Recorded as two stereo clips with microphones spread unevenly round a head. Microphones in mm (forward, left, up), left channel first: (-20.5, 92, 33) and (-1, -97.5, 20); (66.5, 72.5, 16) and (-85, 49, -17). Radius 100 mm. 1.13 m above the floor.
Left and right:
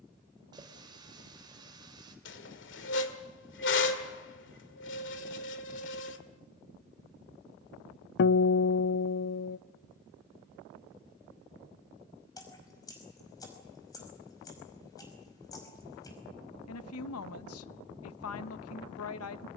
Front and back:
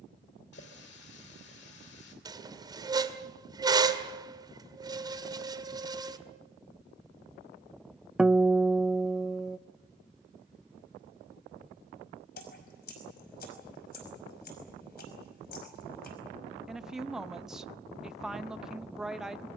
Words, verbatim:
In a few moments, a fine-looking, bright-eyed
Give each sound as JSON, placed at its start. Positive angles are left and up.
{"t": 0.5, "sound": "a running tap", "azimuth_deg": -15, "distance_m": 3.5}
{"t": 2.2, "sound": "a squeak", "azimuth_deg": 120, "distance_m": 1.9}
{"t": 8.2, "sound": "a guitar", "azimuth_deg": 110, "distance_m": 0.5}
{"t": 12.4, "sound": "dripping", "azimuth_deg": 25, "distance_m": 5.0}
{"t": 16.7, "sound": "a woman speaking", "azimuth_deg": 105, "distance_m": 1.0}